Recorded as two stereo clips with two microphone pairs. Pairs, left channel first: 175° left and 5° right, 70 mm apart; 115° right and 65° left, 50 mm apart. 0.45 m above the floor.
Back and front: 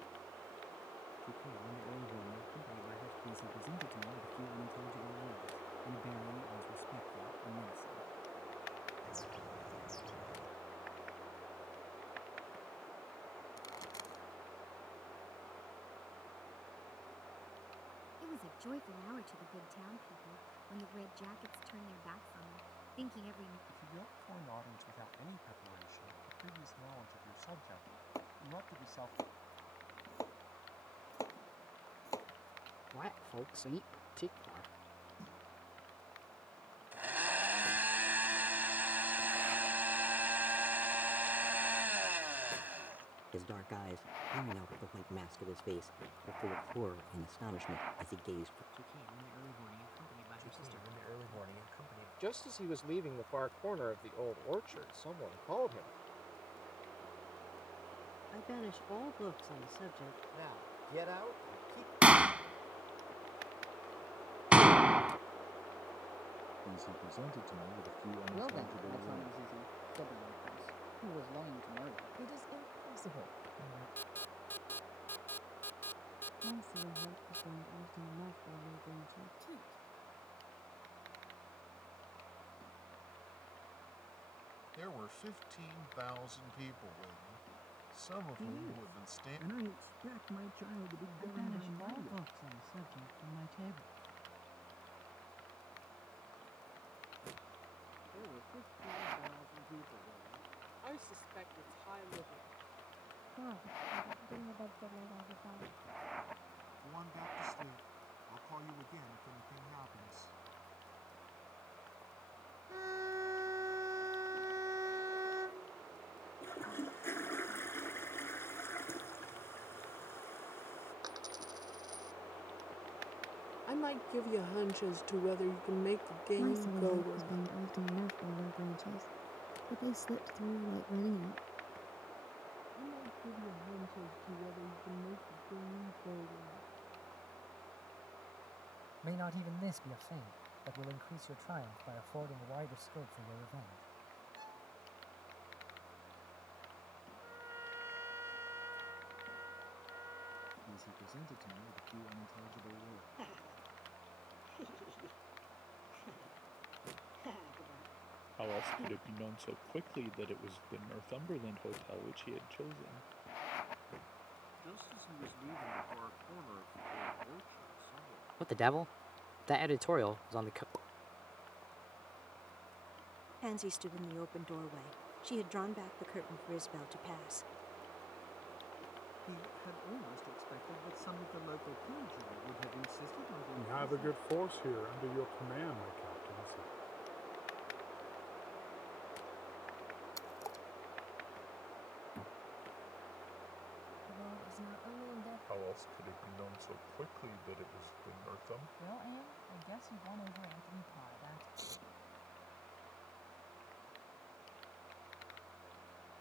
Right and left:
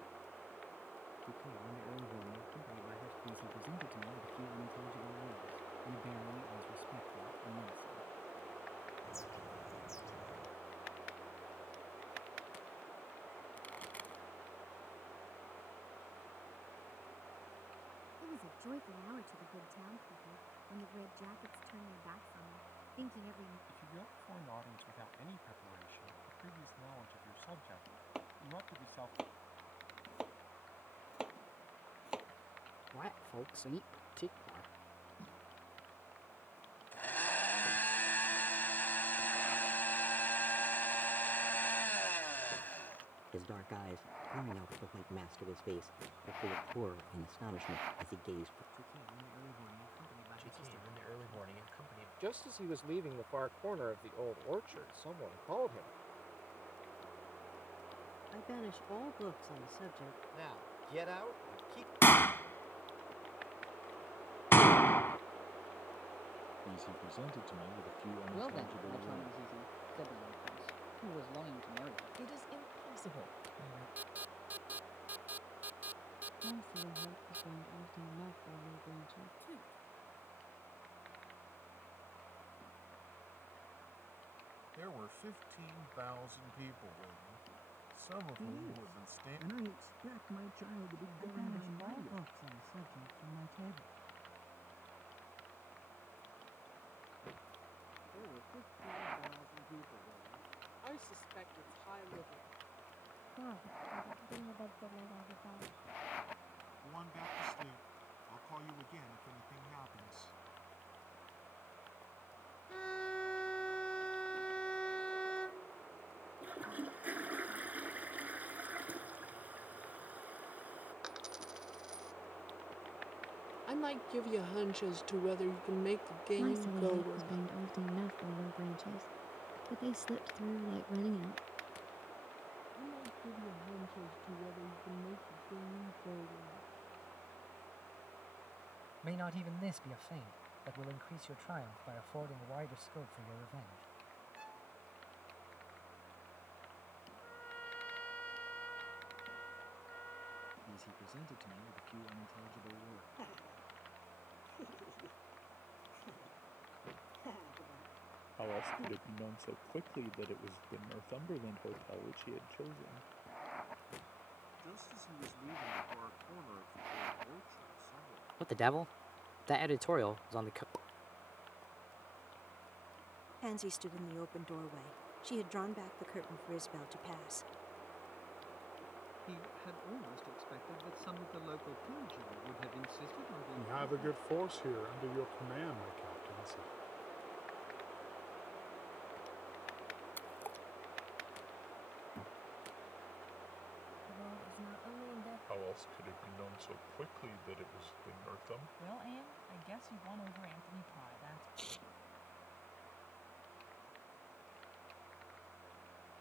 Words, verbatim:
Prepare in the old room, complete by her peace and presented to me with a few unintelligible words, in a bearing that was respectful and menacing. It was a joyful hour to the good town people when the red jackets turned their backs on them, thinking every... If you go before an audience without any preparation, the previous knowledge of your subject, you ought to be self... Black folks ain't particular. His dark eyes glaring out of the white mask of his face were full of horror and astonishment as he gazed for... In the early morning, accompanied... Just as he was leaving the far corner of the old orchard, someone called him. I banish all books on the subject. Now, get out and keep... These he presented to me with a few unintelligible words. Well then, that's not easy, said the Marquis, who was longing to murder. It is impossible. Once the heart performed anything enough for a little danger. Cute. There were fifteen thousand people waiting, some of whom would have been standing. And I expect my child to be governed by my books on the subject from my table. There were fifteen thousand people waiting. I suspect it's high living. Come on, getting the bed for later all the time. Go on back to sleep. I'll call you again if anything happens. I might give you a hunch as to whether you can make the game go or not. My son often enough for low branches, but they slipped through like running out. I might give you a hunch as to whether you can make the game go or not. May not even this be a feint that will increase your triumph by affording a wider scope for your revenge. These he presented to me with a few unintelligible words. How else could it be known so quickly that it was the Northumberland Hotel which he had chosen? Just as he was leaving the far corner of the old orchard, someone... What the devil? That editorial was on the co- Pansy stood in the open doorway. She had drawn back the curtain for Isabel to pass. He had almost expected that some of the local clergy would have insisted on being... We have a good force here under your command, my captains. The world is not only in death... How else could it be known so quickly that it was the Northum? Well, Anne, I guess you won over Anthony Parr, that's...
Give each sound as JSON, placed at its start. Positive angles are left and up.
{"t": 1.2, "sound": "a man speaking", "azimuth_deg": 120}
{"t": 3.2, "sound": "a man speaking", "azimuth_deg": 120}
{"t": 9.0, "sound": "a bird", "azimuth_deg": -105}
{"t": 13.6, "sound": "a pop", "azimuth_deg": -170}
{"t": 18.2, "sound": "a woman speaking", "azimuth_deg": 85}
{"t": 23.7, "sound": "a man speaking", "azimuth_deg": -155}
{"t": 28.1, "sound": "chopping", "azimuth_deg": 140}
{"t": 32.9, "sound": "a man speaking", "azimuth_deg": -130}
{"t": 35.2, "sound": "a snare drum", "azimuth_deg": -60}
{"t": 36.9, "sound": "a blender", "azimuth_deg": -65}
{"t": 43.3, "sound": "a man speaking", "azimuth_deg": 100}
{"t": 48.7, "sound": "a man speaking", "azimuth_deg": 75}
{"t": 50.4, "sound": "a man speaking", "azimuth_deg": 0}
{"t": 52.2, "sound": "a man speaking", "azimuth_deg": 105}
{"t": 58.3, "sound": "a woman speaking", "azimuth_deg": -135}
{"t": 60.3, "sound": "a man speaking", "azimuth_deg": -15}
{"t": 62.0, "sound": "a gunshot", "azimuth_deg": -75}
{"t": 66.7, "sound": "a man speaking", "azimuth_deg": -40}
{"t": 68.3, "sound": "a man speaking", "azimuth_deg": -45}
{"t": 72.2, "sound": "a woman speaking", "azimuth_deg": -25}
{"t": 74.0, "sound": "an alarm", "azimuth_deg": 115}
{"t": 76.4, "sound": "a woman speaking", "azimuth_deg": -50}
{"t": 79.4, "sound": "a woman speaking", "azimuth_deg": -160}
{"t": 84.8, "sound": "a man speaking", "azimuth_deg": 95}
{"t": 88.4, "sound": "a man speaking", "azimuth_deg": 50}
{"t": 91.2, "sound": "a woman speaking", "azimuth_deg": 75}
{"t": 98.1, "sound": "a man speaking", "azimuth_deg": -70}
{"t": 100.8, "sound": "a woman speaking", "azimuth_deg": -65}
{"t": 103.4, "sound": "a woman speaking", "azimuth_deg": -55}
{"t": 106.8, "sound": "a man speaking", "azimuth_deg": -40}
{"t": 112.7, "sound": "a violin", "azimuth_deg": -45}
{"t": 116.4, "sound": "a toilet flushing", "azimuth_deg": 120}
{"t": 121.0, "sound": "a dropped coin", "azimuth_deg": -10}
{"t": 123.7, "sound": "a woman speaking", "azimuth_deg": 175}
{"t": 126.4, "sound": "a woman speaking", "azimuth_deg": 140}
{"t": 132.8, "sound": "a woman speaking", "azimuth_deg": -20}
{"t": 139.0, "sound": "a man speaking", "azimuth_deg": -5}
{"t": 144.4, "sound": "a violin", "azimuth_deg": 0}
{"t": 147.2, "sound": "a trumpet", "azimuth_deg": -55}
{"t": 150.7, "sound": "a man speaking", "azimuth_deg": 170}
{"t": 153.2, "sound": "laughter", "azimuth_deg": -85}
{"t": 158.4, "sound": "a man speaking", "azimuth_deg": -95}
{"t": 164.6, "sound": "a man speaking", "azimuth_deg": 55}
{"t": 168.4, "sound": "a man speaking", "azimuth_deg": -65}
{"t": 170.7, "sound": "a pop", "azimuth_deg": -10}
{"t": 173.4, "sound": "a woman speaking", "azimuth_deg": -60}
{"t": 179.3, "sound": "a man speaking", "azimuth_deg": 130}
{"t": 183.6, "sound": "a man speaking", "azimuth_deg": 145}
{"t": 190.2, "sound": "a splash", "azimuth_deg": -155}
{"t": 192.2, "sound": "a thud", "azimuth_deg": -120}
{"t": 194.1, "sound": "a woman speaking", "azimuth_deg": 15}
{"t": 195.5, "sound": "a man speaking", "azimuth_deg": -5}
{"t": 198.8, "sound": "a woman speaking", "azimuth_deg": 170}
{"t": 201.6, "sound": "tearing paper", "azimuth_deg": -35}